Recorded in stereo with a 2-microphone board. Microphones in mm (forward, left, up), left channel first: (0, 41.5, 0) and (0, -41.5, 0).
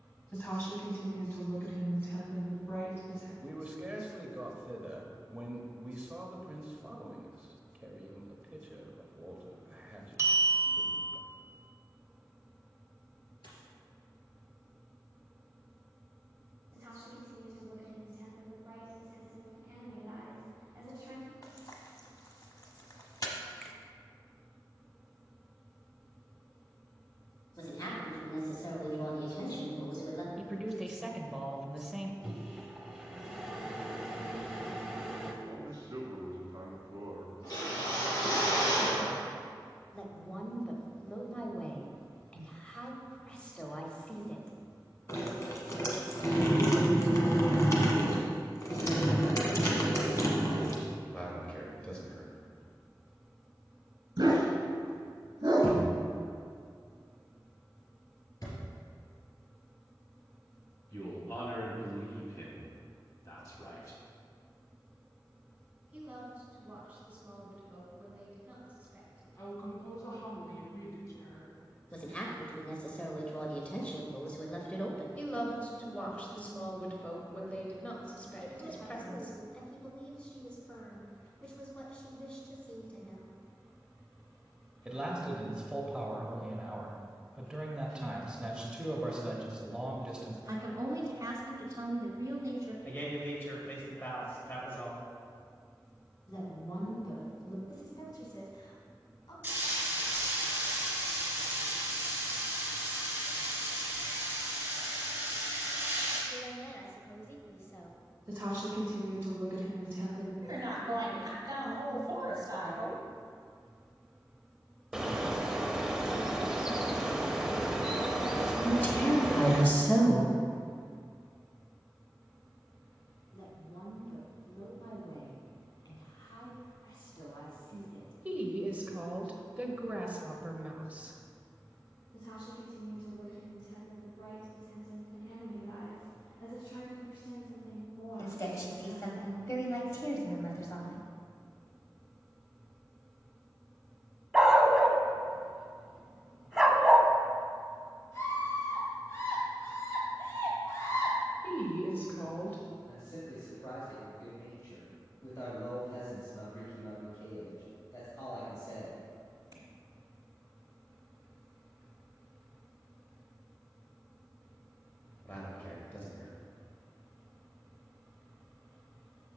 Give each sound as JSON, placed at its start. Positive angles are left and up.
{"t": 0.3, "sound": "a woman speaking", "side_deg": 20, "distance_m": 1.9}
{"t": 3.4, "sound": "a man speaking", "side_deg": -15, "distance_m": 1.0}
{"t": 10.2, "sound": "a bell", "side_deg": -35, "distance_m": 1.2}
{"t": 13.4, "sound": "a dropped coin", "side_deg": 70, "distance_m": 2.0}
{"t": 16.7, "sound": "a woman speaking", "side_deg": -35, "distance_m": 1.9}
{"t": 21.4, "sound": "frying", "side_deg": 50, "distance_m": 1.0}
{"t": 23.6, "sound": "a finger snap", "side_deg": 5, "distance_m": 0.8}
{"t": 27.6, "sound": "a woman speaking", "side_deg": 55, "distance_m": 2.5}
{"t": 30.4, "sound": "a man speaking", "side_deg": -5, "distance_m": 0.9}
{"t": 32.2, "sound": "a microwave", "side_deg": -5, "distance_m": 0.9}
{"t": 35.4, "sound": "a man speaking", "side_deg": -45, "distance_m": 1.3}
{"t": 37.4, "sound": "a whoosh", "side_deg": 60, "distance_m": 3.0}
{"t": 39.9, "sound": "a woman speaking", "side_deg": 15, "distance_m": 1.1}
{"t": 45.1, "sound": "dripping", "side_deg": 40, "distance_m": 1.2}
{"t": 51.1, "sound": "a man speaking", "side_deg": 15, "distance_m": 1.5}
{"t": 54.2, "sound": "a dog barking", "side_deg": -60, "distance_m": 1.6}
{"t": 55.6, "sound": "a thud", "side_deg": 50, "distance_m": 2.5}
{"t": 60.9, "sound": "a man speaking", "side_deg": 40, "distance_m": 2.0}
{"t": 65.9, "sound": "a woman speaking", "side_deg": -15, "distance_m": 3.0}
{"t": 69.4, "sound": "a woman speaking", "side_deg": 40, "distance_m": 2.5}
{"t": 71.9, "sound": "a woman speaking", "side_deg": 15, "distance_m": 0.9}
{"t": 75.2, "sound": "a woman speaking", "side_deg": 20, "distance_m": 1.4}
{"t": 78.4, "sound": "a woman speaking", "side_deg": 15, "distance_m": 2.0}
{"t": 84.8, "sound": "a man speaking", "side_deg": -10, "distance_m": 1.0}
{"t": 90.5, "sound": "a woman speaking", "side_deg": -45, "distance_m": 1.4}
{"t": 92.8, "sound": "a man speaking", "side_deg": 25, "distance_m": 1.6}
{"t": 96.3, "sound": "a woman speaking", "side_deg": 60, "distance_m": 3.0}
{"t": 97.7, "sound": "a woman speaking", "side_deg": 55, "distance_m": 2.5}
{"t": 99.4, "sound": "frying", "side_deg": -20, "distance_m": 3.0}
{"t": 106.3, "sound": "a woman speaking", "side_deg": 30, "distance_m": 1.1}
{"t": 108.3, "sound": "a woman speaking", "side_deg": -30, "distance_m": 1.5}
{"t": 110.4, "sound": "a woman speaking", "side_deg": -50, "distance_m": 1.9}
{"t": 114.9, "sound": "a bird", "side_deg": -5, "distance_m": 0.8}
{"t": 118.6, "sound": "a woman speaking", "side_deg": 25, "distance_m": 1.2}
{"t": 123.3, "sound": "a woman speaking", "side_deg": 70, "distance_m": 2.5}
{"t": 128.2, "sound": "a woman speaking", "side_deg": -20, "distance_m": 1.0}
{"t": 132.1, "sound": "a woman speaking", "side_deg": 65, "distance_m": 2.5}
{"t": 138.2, "sound": "a woman speaking", "side_deg": 40, "distance_m": 1.5}
{"t": 144.3, "sound": "a dog barking", "side_deg": -5, "distance_m": 0.8}
{"t": 148.2, "sound": "a scream", "side_deg": 35, "distance_m": 2.0}
{"t": 151.4, "sound": "a woman speaking", "side_deg": 25, "distance_m": 1.0}
{"t": 152.9, "sound": "a man speaking", "side_deg": 45, "distance_m": 1.9}
{"t": 159.5, "sound": "tapping", "side_deg": -60, "distance_m": 1.5}
{"t": 165.2, "sound": "a man speaking", "side_deg": 25, "distance_m": 1.3}